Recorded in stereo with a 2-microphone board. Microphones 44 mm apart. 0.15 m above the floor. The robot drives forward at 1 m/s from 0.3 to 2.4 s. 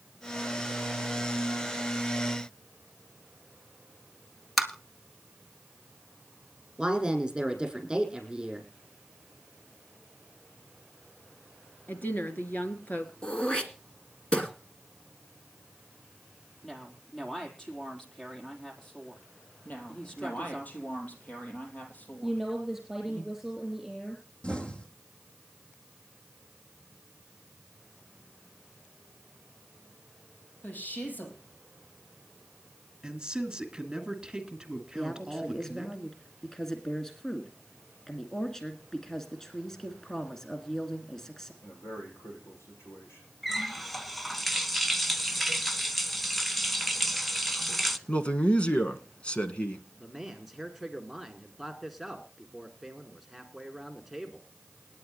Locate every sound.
4.6 s tapping: 5° left (ahead or behind), 1.6 m
6.8 s a woman speaking: 15° right (ahead or behind), 5 m
11.9 s a woman speaking: 45° left (ahead or behind), 2.5 m
13.2 s throat clearing: 20° left (ahead or behind), 2 m
16.6 s a woman speaking: 10° left (ahead or behind), 4.5 m
19.6 s a woman speaking: 35° left (ahead or behind), 3.5 m
22.2 s a woman speaking: 5° right (ahead or behind), 4 m
24.4 s an explosion: 20° left (ahead or behind), 2 m
30.6 s a woman speaking: 40° left (ahead or behind), 6 m
33.0 s a man speaking: 15° right (ahead or behind), 2 m
35.0 s a woman speaking: 10° left (ahead or behind), 1.9 m
41.6 s a man speaking: 65° left (ahead or behind), 7 m
43.4 s a running tap: centre (ahead or behind), 0.7 m
48.1 s a man speaking: 30° left (ahead or behind), 1.2 m
50.0 s a man speaking: 5° right (ahead or behind), 1.7 m